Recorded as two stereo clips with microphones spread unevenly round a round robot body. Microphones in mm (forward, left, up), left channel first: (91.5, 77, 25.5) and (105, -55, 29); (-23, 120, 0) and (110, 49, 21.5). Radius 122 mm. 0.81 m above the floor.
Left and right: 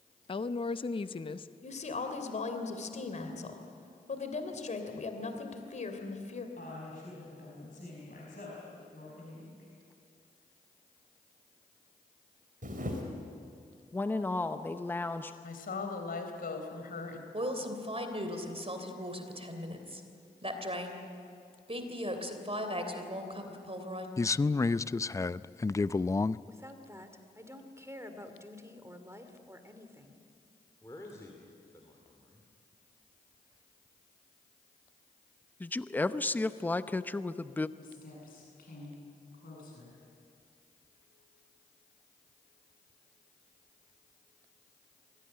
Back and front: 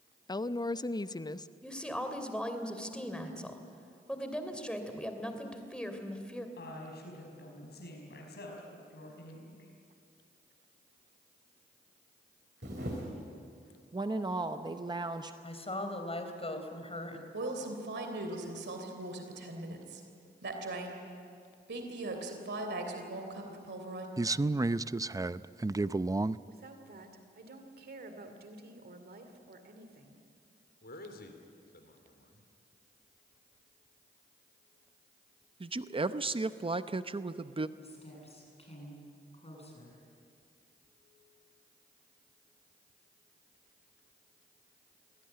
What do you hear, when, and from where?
0.3 s a woman speaking: 115° left, 0.7 m
1.6 s a woman speaking: 70° left, 3 m
6.6 s a woman speaking: 150° left, 5 m
12.6 s a camera shutter: 70° right, 4 m
13.9 s a woman speaking: 30° left, 0.9 m
15.4 s a woman speaking: 100° left, 3.5 m
17.3 s a woman speaking: 40° right, 3 m
24.2 s a man speaking: 40° left, 0.5 m
26.5 s a woman speaking: 15° right, 2.5 m
30.8 s a man speaking: 170° left, 2.5 m
35.6 s a man speaking: 25° left, 0.9 m
37.8 s a woman speaking: 105° left, 9 m